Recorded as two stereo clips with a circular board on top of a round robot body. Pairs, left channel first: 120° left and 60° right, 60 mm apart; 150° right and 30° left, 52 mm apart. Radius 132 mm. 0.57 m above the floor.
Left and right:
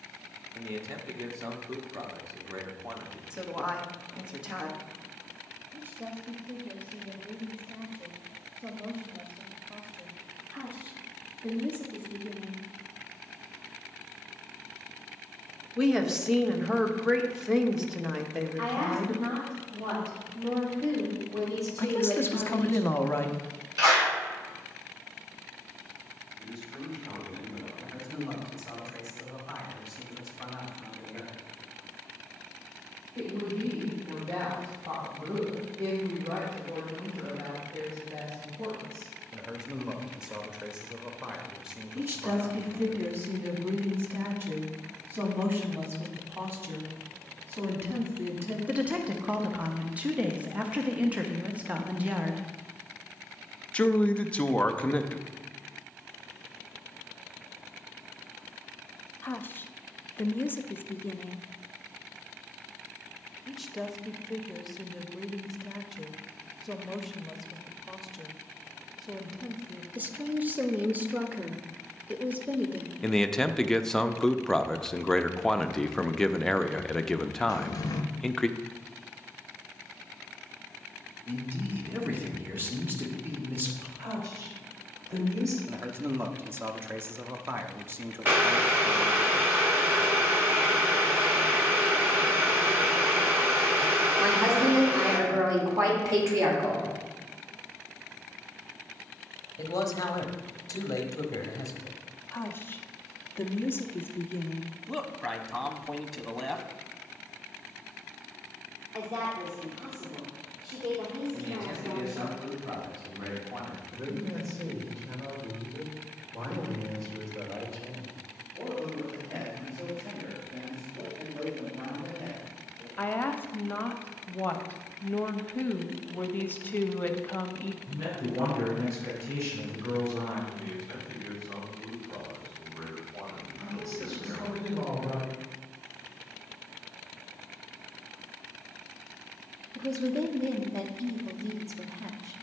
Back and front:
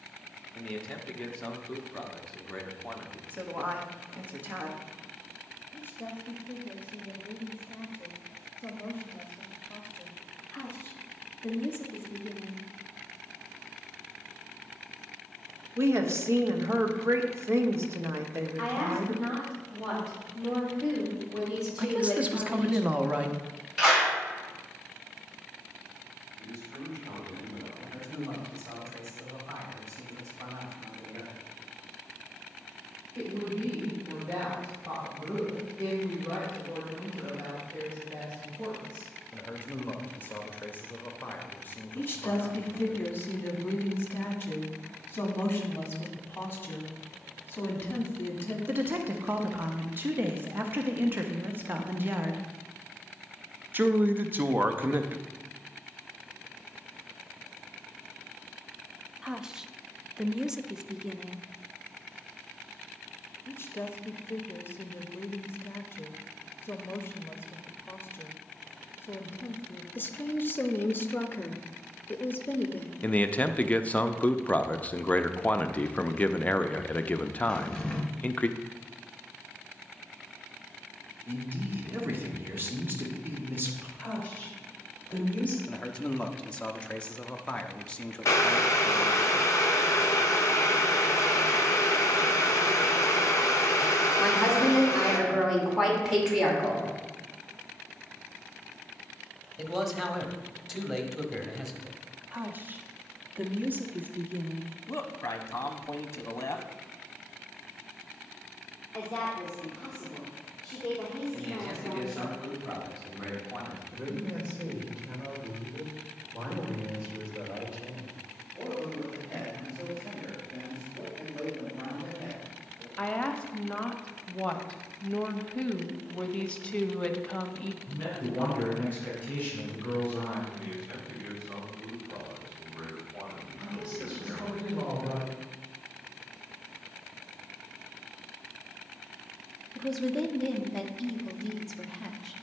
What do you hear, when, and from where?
0.5 s a man speaking: 80° right, 1.2 m
3.3 s a woman speaking: 5° left, 1.4 m
5.7 s a woman speaking: 110° right, 1.2 m
10.5 s a woman speaking: 110° right, 2.0 m
15.8 s a woman speaking: 20° left, 1.0 m
18.6 s a woman speaking: 45° right, 3 m
21.8 s a man speaking: 85° left, 0.9 m
23.8 s a clap: 50° right, 3.5 m
26.4 s a man speaking: 15° left, 3 m
27.8 s a man speaking: 20° left, 2.5 m
33.1 s a woman speaking: 30° right, 3 m
39.3 s a man speaking: 130° right, 0.9 m
42.0 s a woman speaking: 100° right, 2 m
48.7 s a woman speaking: 5° right, 0.9 m
53.7 s a man speaking: 60° left, 0.7 m
59.2 s a woman speaking: 100° left, 0.6 m
63.5 s a woman speaking: 145° right, 0.8 m
70.0 s a woman speaking: 115° right, 0.9 m
73.0 s a man speaking: 165° right, 0.6 m
77.5 s a drawer: 135° left, 0.7 m
81.3 s a man speaking: 15° right, 1.6 m
84.0 s a woman speaking: 90° right, 2 m
85.7 s a man speaking: 90° right, 0.8 m
88.2 s boiling: 120° right, 0.5 m
94.2 s a woman speaking: 55° right, 2.5 m
99.6 s a man speaking: 110° left, 1.2 m
102.3 s a woman speaking: 75° left, 0.9 m
104.9 s a man speaking: 145° right, 0.9 m
108.9 s a woman speaking: 70° right, 1.8 m
111.3 s a man speaking: 60° right, 3.5 m
113.9 s a man speaking: 40° right, 3 m
118.5 s a man speaking: 55° right, 3.5 m
123.0 s a woman speaking: 150° left, 1.0 m
127.9 s a man speaking: 90° right, 3.5 m
130.5 s a man speaking: 45° right, 3 m
133.6 s a man speaking: 40° right, 3 m
139.8 s a woman speaking: 65° right, 1.3 m